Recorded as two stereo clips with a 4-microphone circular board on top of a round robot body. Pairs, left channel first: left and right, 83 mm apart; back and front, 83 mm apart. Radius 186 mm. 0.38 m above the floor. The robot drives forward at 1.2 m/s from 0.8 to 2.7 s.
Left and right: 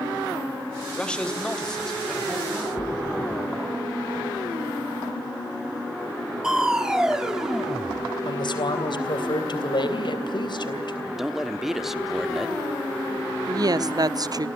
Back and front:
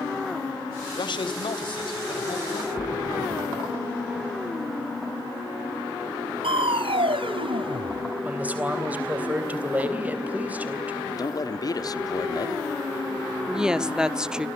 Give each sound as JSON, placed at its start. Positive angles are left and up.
{"t": 0.9, "sound": "a man speaking", "azimuth_deg": 165, "distance_m": 2.0}
{"t": 2.8, "sound": "a splash", "azimuth_deg": 145, "distance_m": 2.5}
{"t": 6.4, "sound": "crushing", "azimuth_deg": -10, "distance_m": 1.0}
{"t": 8.2, "sound": "a man speaking", "azimuth_deg": 70, "distance_m": 3.5}
{"t": 11.2, "sound": "a man speaking", "azimuth_deg": -175, "distance_m": 1.3}
{"t": 13.5, "sound": "a woman speaking", "azimuth_deg": -80, "distance_m": 1.1}